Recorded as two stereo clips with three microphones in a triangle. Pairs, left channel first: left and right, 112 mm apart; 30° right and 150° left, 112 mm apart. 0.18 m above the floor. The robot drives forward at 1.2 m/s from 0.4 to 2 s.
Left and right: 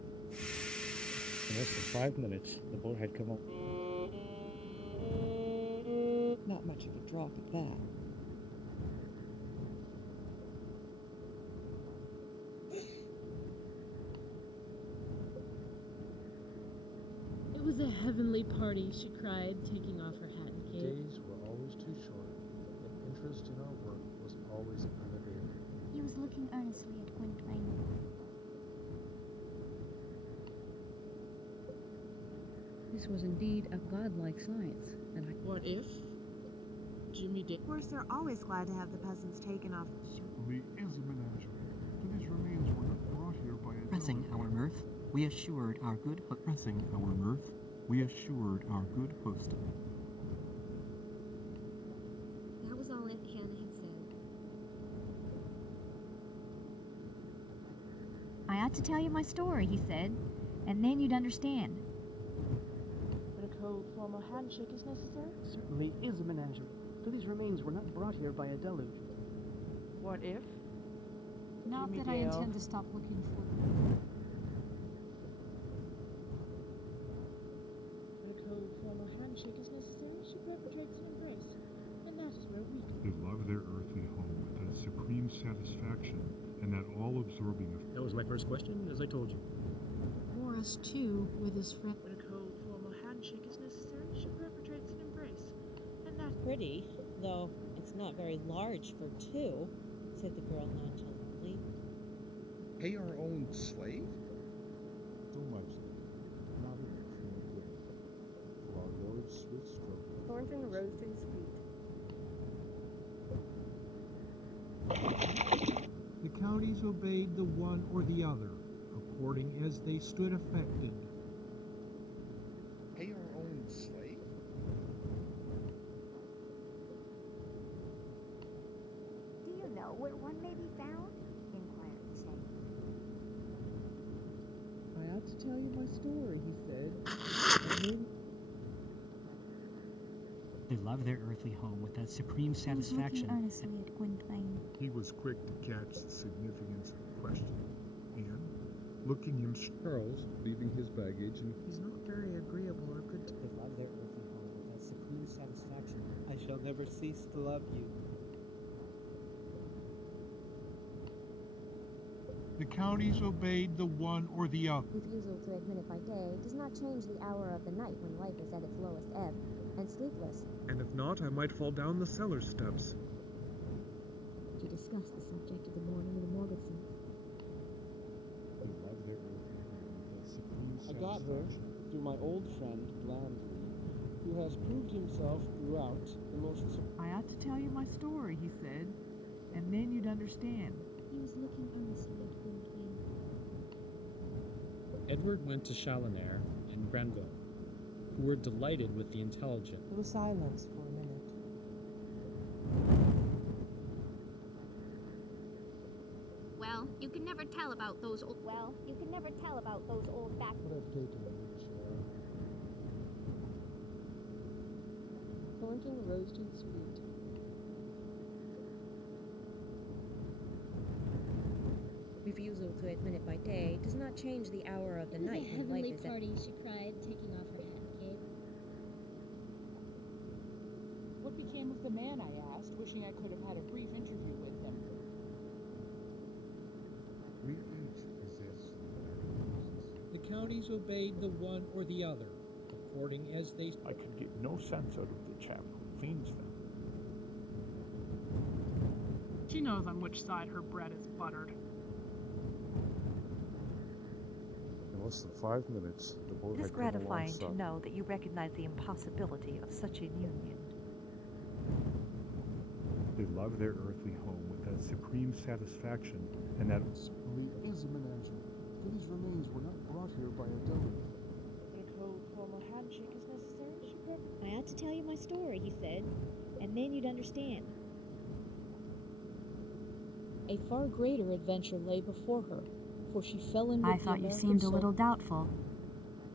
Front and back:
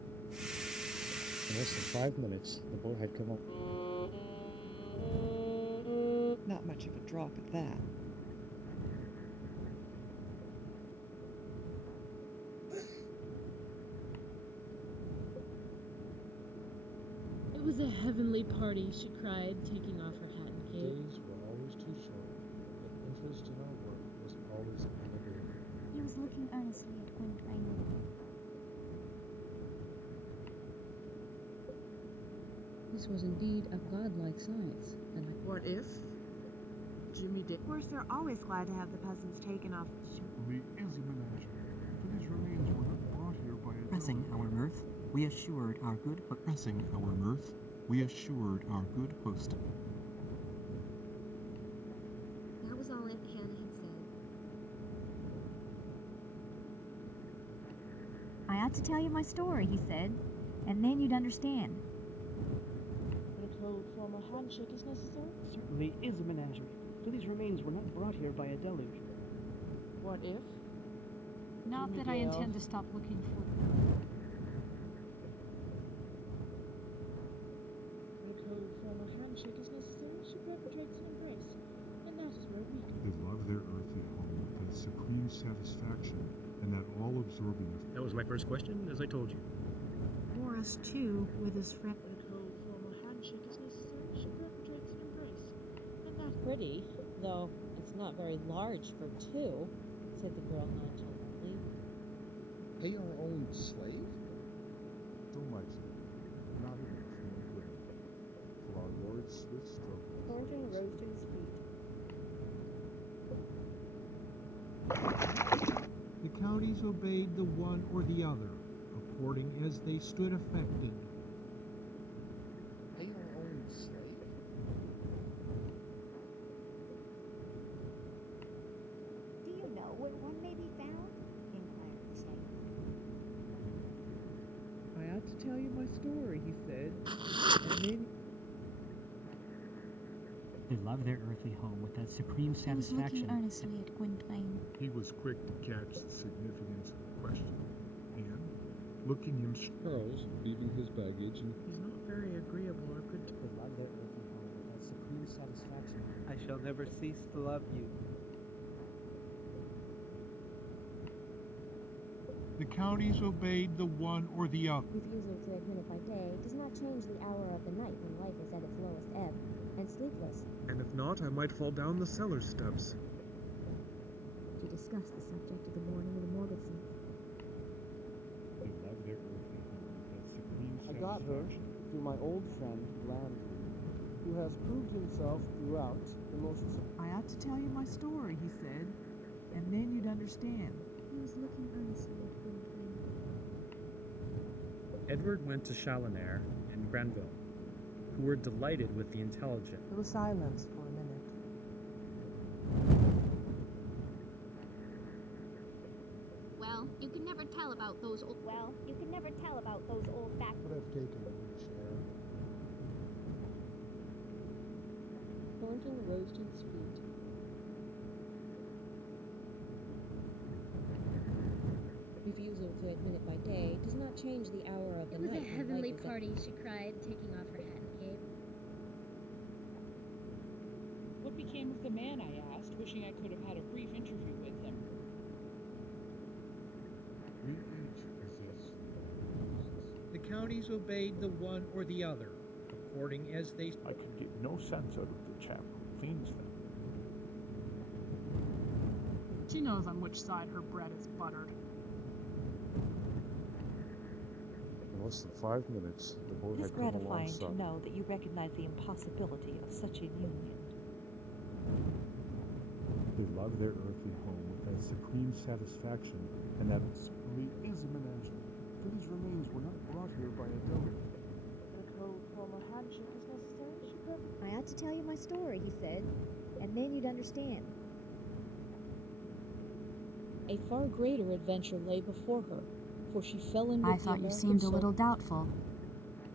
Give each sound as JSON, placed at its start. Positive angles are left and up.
{"t": 1.5, "sound": "a man speaking", "azimuth_deg": -160}
{"t": 3.5, "sound": "a violin", "azimuth_deg": -70}
{"t": 6.5, "sound": "a woman speaking", "azimuth_deg": 55}
{"t": 12.7, "sound": "a sneeze", "azimuth_deg": 90}
{"t": 17.5, "sound": "a woman speaking", "azimuth_deg": 120}
{"t": 20.7, "sound": "a man speaking", "azimuth_deg": 170}
{"t": 25.9, "sound": "a woman speaking", "azimuth_deg": -40}
{"t": 32.9, "sound": "a woman speaking", "azimuth_deg": -165}
{"t": 35.4, "sound": "a woman speaking", "azimuth_deg": -85}
{"t": 37.7, "sound": "a woman speaking", "azimuth_deg": -145}
{"t": 40.0, "sound": "a man speaking", "azimuth_deg": 130}
{"t": 43.9, "sound": "a man speaking", "azimuth_deg": -25}
{"t": 46.5, "sound": "a man speaking", "azimuth_deg": 60}
{"t": 52.6, "sound": "a woman speaking", "azimuth_deg": -65}
{"t": 58.5, "sound": "a woman speaking", "azimuth_deg": -25}
{"t": 63.4, "sound": "a woman speaking", "azimuth_deg": -15}
{"t": 65.4, "sound": "a man speaking", "azimuth_deg": -40}
{"t": 70.0, "sound": "a woman speaking", "azimuth_deg": 15}
{"t": 71.7, "sound": "a woman speaking", "azimuth_deg": -100}
{"t": 78.2, "sound": "a woman speaking", "azimuth_deg": 120}
{"t": 83.0, "sound": "a man speaking", "azimuth_deg": -25}
{"t": 87.9, "sound": "a man speaking", "azimuth_deg": 70}
{"t": 90.3, "sound": "a woman speaking", "azimuth_deg": 90}
{"t": 92.0, "sound": "a woman speaking", "azimuth_deg": -5}
{"t": 96.5, "sound": "a woman speaking", "azimuth_deg": 100}
{"t": 102.8, "sound": "a man speaking", "azimuth_deg": 5}
{"t": 105.3, "sound": "a man speaking", "azimuth_deg": -85}
{"t": 110.3, "sound": "a woman speaking", "azimuth_deg": -20}
{"t": 114.9, "sound": "a splash", "azimuth_deg": -95}
{"t": 116.2, "sound": "a man speaking", "azimuth_deg": -60}
{"t": 123.0, "sound": "a man speaking", "azimuth_deg": 5}
{"t": 129.4, "sound": "a woman speaking", "azimuth_deg": 160}
{"t": 134.9, "sound": "a woman speaking", "azimuth_deg": -135}
{"t": 137.1, "sound": "a zipper", "azimuth_deg": 180}
{"t": 140.7, "sound": "a man speaking", "azimuth_deg": 180}
{"t": 142.7, "sound": "a woman speaking", "azimuth_deg": -120}
{"t": 144.8, "sound": "a man speaking", "azimuth_deg": 30}
{"t": 149.8, "sound": "a man speaking", "azimuth_deg": 140}
{"t": 151.7, "sound": "a woman speaking", "azimuth_deg": 35}
{"t": 153.4, "sound": "a man speaking", "azimuth_deg": -70}
{"t": 156.3, "sound": "a man speaking", "azimuth_deg": -110}
{"t": 162.6, "sound": "a man speaking", "azimuth_deg": 25}
{"t": 164.9, "sound": "a woman speaking", "azimuth_deg": -35}
{"t": 170.7, "sound": "a man speaking", "azimuth_deg": -155}
{"t": 174.6, "sound": "a woman speaking", "azimuth_deg": 95}
{"t": 178.6, "sound": "a man speaking", "azimuth_deg": -140}
{"t": 180.9, "sound": "a man speaking", "azimuth_deg": -95}
{"t": 187.0, "sound": "a woman speaking", "azimuth_deg": -35}
{"t": 191.1, "sound": "a woman speaking", "azimuth_deg": 95}
{"t": 195.1, "sound": "a man speaking", "azimuth_deg": 85}
{"t": 199.9, "sound": "a woman speaking", "azimuth_deg": -100}
{"t": 206.6, "sound": "a woman speaking", "azimuth_deg": 175}
{"t": 208.4, "sound": "a woman speaking", "azimuth_deg": -55}
{"t": 210.6, "sound": "a man speaking", "azimuth_deg": 55}
{"t": 215.6, "sound": "a woman speaking", "azimuth_deg": 130}
{"t": 222.2, "sound": "a woman speaking", "azimuth_deg": 180}
{"t": 225.1, "sound": "a woman speaking", "azimuth_deg": 70}
{"t": 231.2, "sound": "a woman speaking", "azimuth_deg": -35}
{"t": 237.4, "sound": "a man speaking", "azimuth_deg": -35}
{"t": 240.1, "sound": "a man speaking", "azimuth_deg": -110}
{"t": 243.8, "sound": "a man speaking", "azimuth_deg": -65}
{"t": 249.5, "sound": "a woman speaking", "azimuth_deg": 160}
{"t": 254.9, "sound": "a man speaking", "azimuth_deg": -150}
{"t": 256.5, "sound": "a woman speaking", "azimuth_deg": -5}
{"t": 263.2, "sound": "a man speaking", "azimuth_deg": -170}
{"t": 266.9, "sound": "a man speaking", "azimuth_deg": 35}
{"t": 271.7, "sound": "a woman speaking", "azimuth_deg": -80}
{"t": 274.4, "sound": "a woman speaking", "azimuth_deg": -90}
{"t": 280.5, "sound": "a woman speaking", "azimuth_deg": 125}
{"t": 283.8, "sound": "a woman speaking", "azimuth_deg": -35}